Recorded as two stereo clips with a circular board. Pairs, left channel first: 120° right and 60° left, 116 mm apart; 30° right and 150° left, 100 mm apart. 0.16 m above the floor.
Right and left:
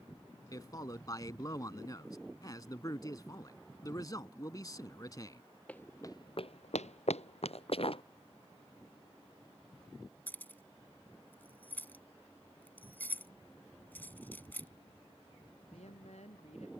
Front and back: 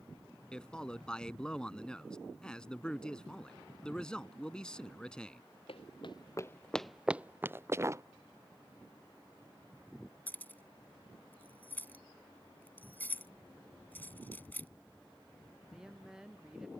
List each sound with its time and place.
0.5 s a man speaking: 105° right
5.7 s running footsteps: 40° right; by 8.0 s 150° right
10.3 s keys jangling: 70° right
15.7 s a woman speaking: 125° right